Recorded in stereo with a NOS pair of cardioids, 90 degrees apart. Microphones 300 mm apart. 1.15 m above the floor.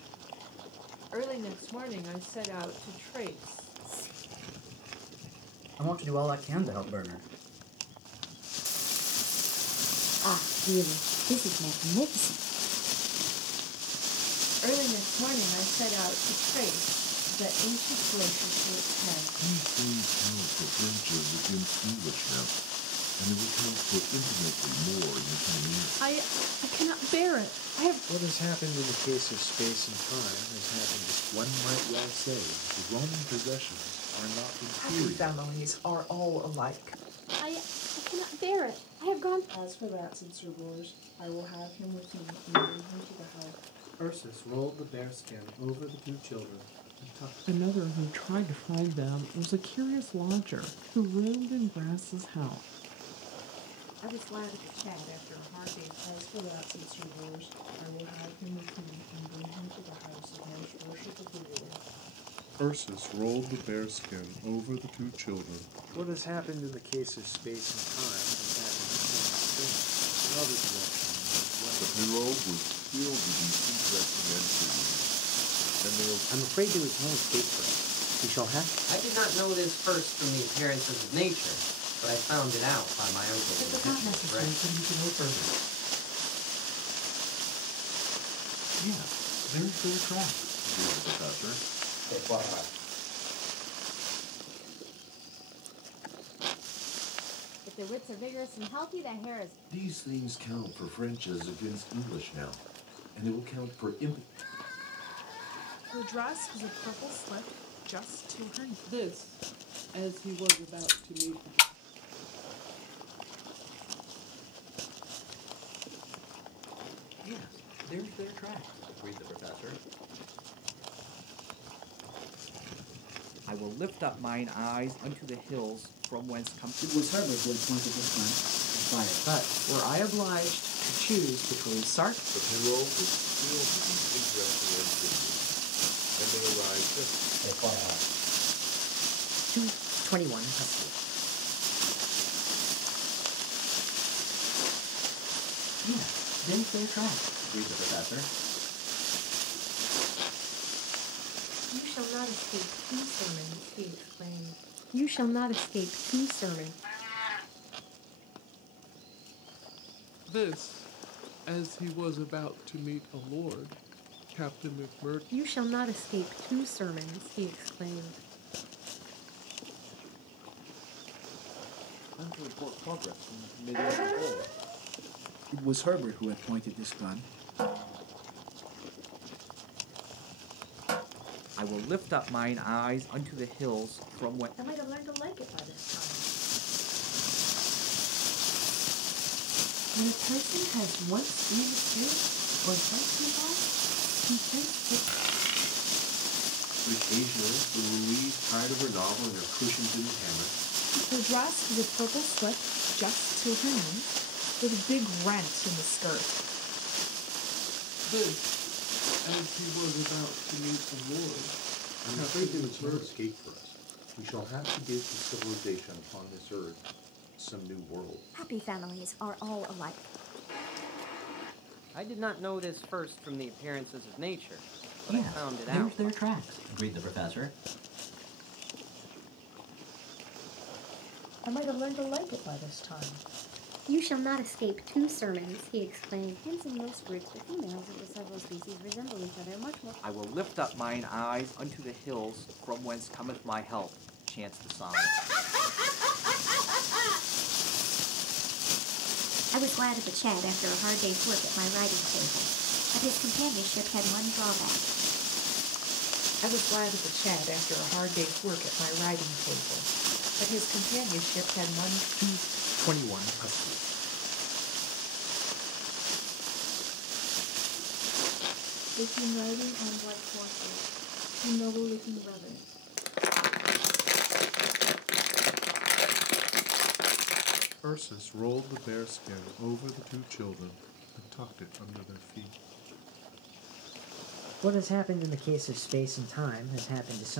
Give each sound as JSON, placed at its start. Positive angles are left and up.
{"t": 1.1, "sound": "a woman speaking", "azimuth_deg": 5, "distance_m": 1.1}
{"t": 3.8, "sound": "whispering", "azimuth_deg": 5, "distance_m": 0.8}
{"t": 5.8, "sound": "a man speaking", "azimuth_deg": -10, "distance_m": 1.1}
{"t": 8.7, "sound": "frying", "azimuth_deg": -10, "distance_m": 1.1}
{"t": 10.2, "sound": "a woman speaking", "azimuth_deg": 20, "distance_m": 0.9}
{"t": 14.6, "sound": "a woman speaking", "azimuth_deg": 35, "distance_m": 1.7}
{"t": 19.4, "sound": "a man speaking", "azimuth_deg": 55, "distance_m": 0.8}
{"t": 26.0, "sound": "a woman speaking", "azimuth_deg": -60, "distance_m": 0.6}
{"t": 28.1, "sound": "a man speaking", "azimuth_deg": 30, "distance_m": 0.7}
{"t": 31.3, "sound": "a man speaking", "azimuth_deg": -45, "distance_m": 0.9}
{"t": 34.8, "sound": "a woman speaking", "azimuth_deg": 50, "distance_m": 2.0}
{"t": 37.4, "sound": "a woman speaking", "azimuth_deg": -15, "distance_m": 1.0}
{"t": 39.5, "sound": "a woman speaking", "azimuth_deg": 45, "distance_m": 1.4}
{"t": 42.5, "sound": "a piano", "azimuth_deg": 50, "distance_m": 0.9}
{"t": 44.0, "sound": "a man speaking", "azimuth_deg": 40, "distance_m": 1.4}
{"t": 47.5, "sound": "a woman speaking", "azimuth_deg": -50, "distance_m": 0.7}
{"t": 54.0, "sound": "a woman speaking", "azimuth_deg": 50, "distance_m": 1.1}
{"t": 56.0, "sound": "a woman speaking", "azimuth_deg": 50, "distance_m": 2.0}
{"t": 62.6, "sound": "a man speaking", "azimuth_deg": -30, "distance_m": 0.7}
{"t": 66.0, "sound": "a man speaking", "azimuth_deg": -10, "distance_m": 0.8}
{"t": 71.8, "sound": "a man speaking", "azimuth_deg": 5, "distance_m": 0.7}
{"t": 76.3, "sound": "a man speaking", "azimuth_deg": -5, "distance_m": 0.9}
{"t": 78.9, "sound": "a man speaking", "azimuth_deg": 55, "distance_m": 2.0}
{"t": 83.6, "sound": "a woman speaking", "azimuth_deg": 50, "distance_m": 2.0}
{"t": 88.8, "sound": "a man speaking", "azimuth_deg": 60, "distance_m": 1.2}
{"t": 92.0, "sound": "a man speaking", "azimuth_deg": 65, "distance_m": 1.6}
{"t": 97.7, "sound": "a woman speaking", "azimuth_deg": 20, "distance_m": 0.5}
{"t": 99.7, "sound": "a man speaking", "azimuth_deg": 65, "distance_m": 1.8}
{"t": 104.3, "sound": "crying", "azimuth_deg": 70, "distance_m": 1.9}
{"t": 105.9, "sound": "a woman speaking", "azimuth_deg": 55, "distance_m": 0.7}
{"t": 108.9, "sound": "a woman speaking", "azimuth_deg": -20, "distance_m": 0.8}
{"t": 110.5, "sound": "a splash", "azimuth_deg": 55, "distance_m": 0.5}
{"t": 117.2, "sound": "a man speaking", "azimuth_deg": 30, "distance_m": 1.3}
{"t": 123.5, "sound": "a man speaking", "azimuth_deg": -30, "distance_m": 0.6}
{"t": 126.8, "sound": "a man speaking", "azimuth_deg": 50, "distance_m": 1.3}
{"t": 129.3, "sound": "a woman speaking", "azimuth_deg": 60, "distance_m": 1.2}
{"t": 132.3, "sound": "a man speaking", "azimuth_deg": 25, "distance_m": 1.2}
{"t": 137.3, "sound": "a man speaking", "azimuth_deg": -60, "distance_m": 1.6}
{"t": 139.5, "sound": "a man speaking", "azimuth_deg": -45, "distance_m": 0.7}
{"t": 145.8, "sound": "a man speaking", "azimuth_deg": 50, "distance_m": 1.5}
{"t": 151.7, "sound": "a woman speaking", "azimuth_deg": -60, "distance_m": 1.4}
{"t": 154.9, "sound": "a woman speaking", "azimuth_deg": 25, "distance_m": 0.8}
{"t": 156.8, "sound": "a cat meowing", "azimuth_deg": 55, "distance_m": 1.7}
{"t": 160.3, "sound": "a woman speaking", "azimuth_deg": 70, "distance_m": 0.5}
{"t": 165.3, "sound": "a woman speaking", "azimuth_deg": -40, "distance_m": 0.5}
{"t": 172.2, "sound": "a man speaking", "azimuth_deg": 25, "distance_m": 0.9}
{"t": 173.7, "sound": "a squeak", "azimuth_deg": -30, "distance_m": 0.9}
{"t": 175.5, "sound": "a man speaking", "azimuth_deg": -50, "distance_m": 0.8}
{"t": 177.6, "sound": "a cupboard door", "azimuth_deg": -55, "distance_m": 1.5}
{"t": 181.6, "sound": "a man speaking", "azimuth_deg": -40, "distance_m": 0.6}
{"t": 184.6, "sound": "a woman speaking", "azimuth_deg": 40, "distance_m": 1.6}
{"t": 189.9, "sound": "a woman speaking", "azimuth_deg": -65, "distance_m": 1.8}
{"t": 195.1, "sound": "a dropped coin", "azimuth_deg": -65, "distance_m": 1.5}
{"t": 196.9, "sound": "a man speaking", "azimuth_deg": 65, "distance_m": 1.6}
{"t": 201.1, "sound": "a woman speaking", "azimuth_deg": 25, "distance_m": 0.8}
{"t": 208.1, "sound": "a woman speaking", "azimuth_deg": 70, "distance_m": 1.6}
{"t": 212.0, "sound": "a man speaking", "azimuth_deg": 35, "distance_m": 1.3}
{"t": 218.3, "sound": "a woman speaking", "azimuth_deg": 10, "distance_m": 0.6}
{"t": 220.5, "sound": "a drawer", "azimuth_deg": 65, "distance_m": 1.7}
{"t": 221.9, "sound": "a man speaking", "azimuth_deg": -5, "distance_m": 0.6}
{"t": 225.1, "sound": "a man speaking", "azimuth_deg": -65, "distance_m": 1.7}
{"t": 231.5, "sound": "a woman speaking", "azimuth_deg": 15, "distance_m": 1.3}
{"t": 233.9, "sound": "a woman speaking", "azimuth_deg": -30, "distance_m": 0.9}
{"t": 236.4, "sound": "a woman speaking", "azimuth_deg": 10, "distance_m": 0.9}
{"t": 240.0, "sound": "a man speaking", "azimuth_deg": 0, "distance_m": 0.9}
{"t": 244.9, "sound": "laughter", "azimuth_deg": 40, "distance_m": 1.7}
{"t": 249.5, "sound": "a woman speaking", "azimuth_deg": -45, "distance_m": 0.9}
{"t": 256.4, "sound": "a woman speaking", "azimuth_deg": 30, "distance_m": 1.5}
{"t": 262.2, "sound": "a man speaking", "azimuth_deg": 60, "distance_m": 0.7}
{"t": 269.0, "sound": "a woman speaking", "azimuth_deg": 50, "distance_m": 1.5}
{"t": 273.0, "sound": "crumpling", "azimuth_deg": 35, "distance_m": 0.5}
{"t": 277.8, "sound": "a man speaking", "azimuth_deg": 60, "distance_m": 0.8}
{"t": 284.6, "sound": "a man speaking", "azimuth_deg": -55, "distance_m": 0.6}